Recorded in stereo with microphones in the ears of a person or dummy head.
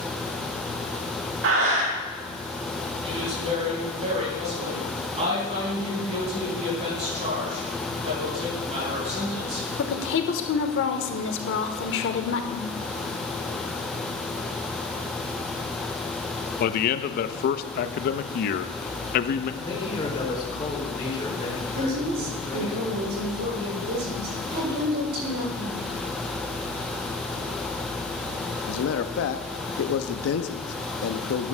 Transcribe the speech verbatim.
He is very, very puzzling. I find you guilty of the offense charged. That will take a matter of sentence. Put a tablespoon of rice in this broth and shredded mutton. By the end of that first academic year, every business. As a matter of fact, it was the Denzens and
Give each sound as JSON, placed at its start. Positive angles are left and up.
{"t": 1.4, "sound": "breathing", "side_deg": -75, "distance_m": 1.9}
{"t": 3.0, "sound": "a woman speaking", "side_deg": -40, "distance_m": 4.5}
{"t": 9.8, "sound": "a woman speaking", "side_deg": 65, "distance_m": 1.2}
{"t": 16.6, "sound": "a man speaking", "side_deg": 55, "distance_m": 0.6}
{"t": 19.6, "sound": "a man speaking", "side_deg": 30, "distance_m": 3.5}
{"t": 21.8, "sound": "a woman speaking", "side_deg": -65, "distance_m": 3.0}
{"t": 28.7, "sound": "a man speaking", "side_deg": 75, "distance_m": 0.6}